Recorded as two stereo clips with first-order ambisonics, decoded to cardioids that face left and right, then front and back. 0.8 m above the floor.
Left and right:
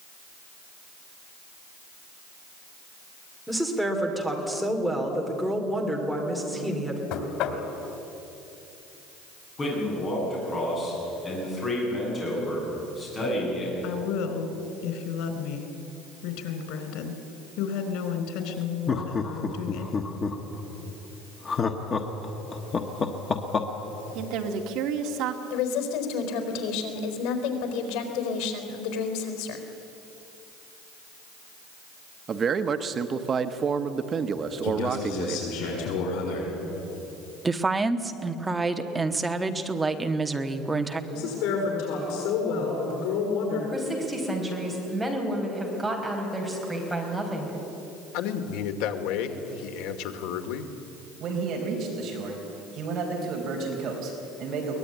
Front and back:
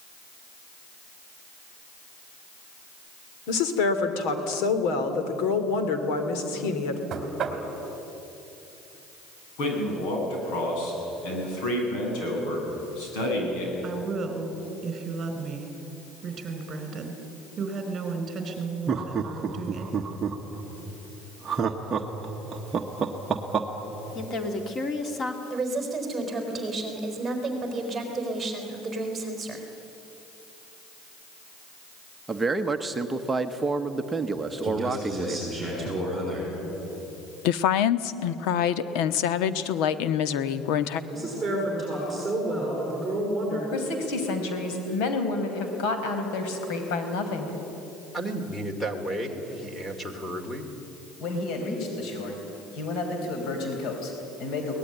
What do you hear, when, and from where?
3.5 s a woman speaking: straight ahead, 3 m
7.1 s knocking: 120° left, 2.5 m
9.6 s a man speaking: 20° left, 9 m
13.8 s a woman speaking: 115° left, 4 m
18.9 s laughter: 130° left, 1.1 m
24.1 s a woman speaking: 60° right, 2.5 m
25.5 s a woman speaking: 100° left, 4 m
32.3 s a man speaking: 115° right, 0.9 m
34.6 s a man speaking: 85° left, 8 m
37.5 s a woman speaking: 10° right, 1.1 m
41.1 s a woman speaking: 90° left, 9 m
43.7 s a woman speaking: 5° right, 4 m
48.1 s a man speaking: 85° left, 2 m
51.2 s a man speaking: 40° right, 4 m